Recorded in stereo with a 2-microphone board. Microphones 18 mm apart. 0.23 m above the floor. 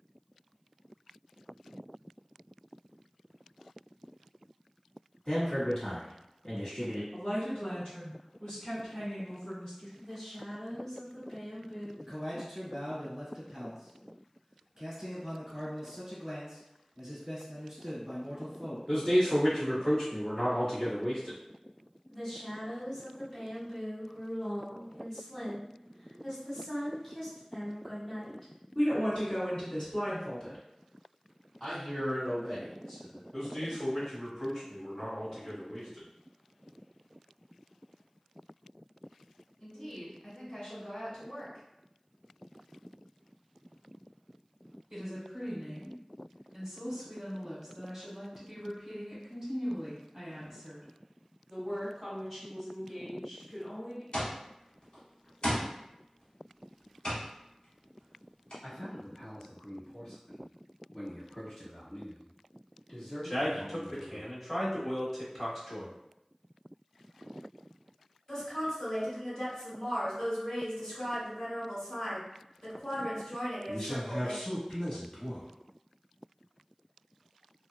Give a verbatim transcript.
Then for Gratani, and distributed. A lighted lantern was kept hanging over Mister The shadows of the bamboo. The coadjutor bowed and left the palace, casting upon the cardinal such a glance as is best understood by mortal folk. Those days for which you reproached me were not altogether wasted. The shadows of the bamboo grew long and slim as the sun kissed them good night. We don't want to go into this blindfolded. I hear and obey. Those days for which you reproached me were not altogether wasted. Indeed, I think I shall go out to work. It is a pretty name, and so sweet on the lips that I should like to be repeating it continually, I answered. The work on which he was engaged could only be... I found the palace of green porcelain when we approached it about noon. Shaggy took the can and tried to oil Tick-Tock's joy. Thus constellated in the depths of Mars, those rays describe the venerable sign, the quadrants joining in. We shall have so pleasant work.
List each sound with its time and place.
5.2 s a man speaking: 30° left (ahead or behind), 1.4 m
7.1 s a woman speaking: 50° left (ahead or behind), 1.8 m
10.0 s a woman speaking: 10° left (ahead or behind), 0.9 m
12.0 s a man speaking: 20° right (ahead or behind), 1.4 m
18.9 s a man speaking: 35° left (ahead or behind), 1.5 m
22.1 s a woman speaking: 20° left (ahead or behind), 1.4 m
28.8 s a woman speaking: 45° left (ahead or behind), 2.0 m
31.6 s a man speaking: 40° left (ahead or behind), 1.8 m
33.3 s a man speaking: 25° left (ahead or behind), 1.6 m
39.6 s a woman speaking: 50° left (ahead or behind), 1.7 m
44.9 s a woman speaking: 5° right (ahead or behind), 1.4 m
51.5 s a woman speaking: 10° left (ahead or behind), 1.3 m
54.1 s an alarm clock: 55° left (ahead or behind), 1.2 m
58.6 s a man speaking: 35° left (ahead or behind), 1.2 m
63.2 s a man speaking: 15° left (ahead or behind), 1.0 m
68.3 s a woman speaking: 45° left (ahead or behind), 1.7 m
73.7 s a man speaking: 40° left (ahead or behind), 1.3 m